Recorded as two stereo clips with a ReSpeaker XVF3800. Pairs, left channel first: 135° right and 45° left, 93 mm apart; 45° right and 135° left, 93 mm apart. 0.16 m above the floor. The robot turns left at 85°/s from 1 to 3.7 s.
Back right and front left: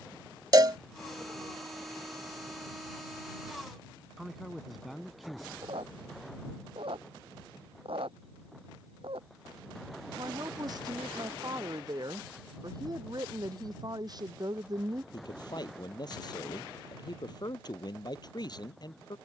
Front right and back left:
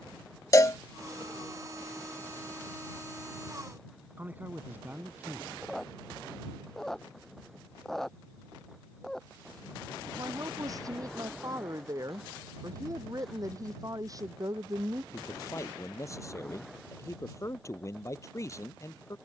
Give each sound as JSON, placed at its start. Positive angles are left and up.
{"t": 0.5, "sound": "a cowbell", "azimuth_deg": 5}
{"t": 4.2, "sound": "a man speaking", "azimuth_deg": 135}
{"t": 5.6, "sound": "a squeak", "azimuth_deg": 40}
{"t": 10.2, "sound": "a woman speaking", "azimuth_deg": 85}
{"t": 15.1, "sound": "a man speaking", "azimuth_deg": -100}